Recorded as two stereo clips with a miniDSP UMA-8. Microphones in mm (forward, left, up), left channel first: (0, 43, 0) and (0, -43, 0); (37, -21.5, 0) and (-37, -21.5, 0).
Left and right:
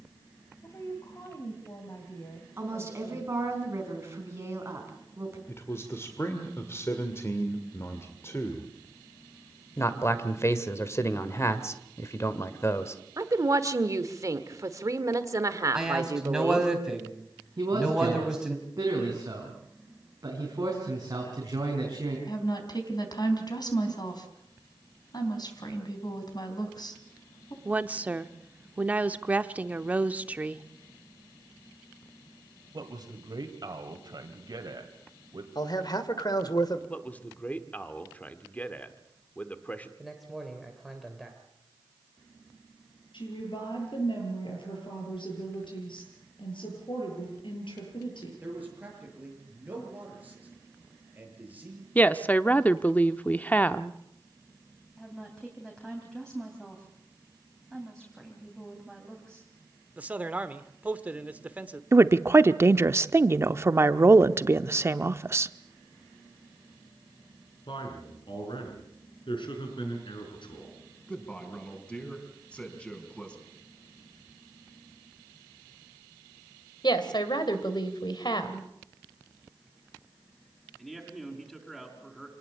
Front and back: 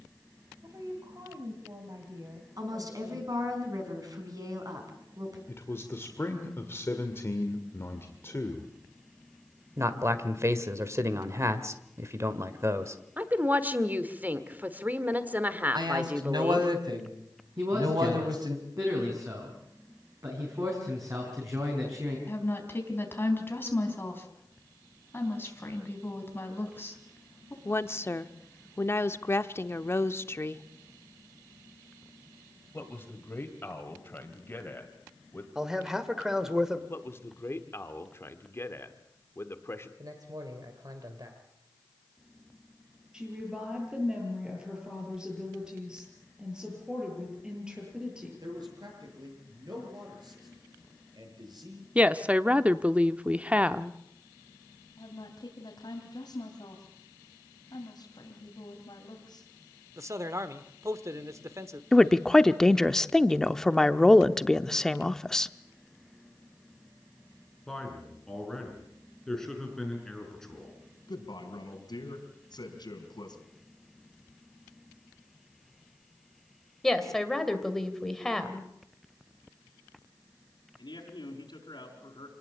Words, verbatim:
What are you crying for, my dear? Almost every bar on the river from Yale up will... It was the spring of seventeen ninety-two. Not blacking faces or sitting on hats, if you don't like those. I've been watching you think for three minutes and a half, I, I do believe. No other thing. He was no other was bitterly so, but he forced himself to join the cheering. I have not taken the time to dress myself. I must frighten people with my looks. Once, sir, when I was grafting a rose tree. What was the great owl trying to get at? With I'll have half a crown's worth of... What was the great owl trying to get at? With the precious... The next morning, I climbed on deck. She revived the memory of her father's abilities and supported with intrepidity. There was practically no water system, and disease... Yes, I rather believe we have. I have not taken the time to dress myself. I must frighten people with my looks. The Southern Army posted in its defensive... It would be quite a dangerous thing, you know, for my Roland to be in the same office. By then, already, there should have been an air patrol. Goodbye, Ronald, dear, said Joe pleasantly. Yes, I rather believe we have. In the afternoon, he took her out for her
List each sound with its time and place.
0.6 s a woman speaking: 140° left, 3 m
2.6 s a woman speaking: 145° right, 6 m
5.5 s a man speaking: 45° left, 1.9 m
9.8 s a man speaking: 140° left, 1.7 m
13.2 s a woman speaking: 120° right, 1.6 m
15.7 s a man speaking: 170° right, 4 m
17.6 s a man speaking: 135° right, 5 m
22.3 s a woman speaking: 60° left, 4 m
27.6 s a woman speaking: 30° right, 0.9 m
32.7 s a man speaking: 60° right, 2 m
35.5 s a man speaking: 100° left, 1.9 m
36.9 s a man speaking: 30° left, 1.6 m
40.0 s a man speaking: straight behind, 2.5 m
43.1 s a woman speaking: 100° left, 9 m
48.4 s a man speaking: 160° right, 8 m
52.0 s a woman speaking: 135° left, 0.8 m
55.0 s a woman speaking: 5° left, 3 m
60.0 s a man speaking: 155° right, 1.2 m
61.9 s a woman speaking: 80° right, 0.8 m
67.7 s a man speaking: 85° left, 5 m
71.1 s a man speaking: 15° left, 4.5 m
76.8 s a woman speaking: 85° left, 2.5 m
80.8 s a man speaking: 5° left, 4.5 m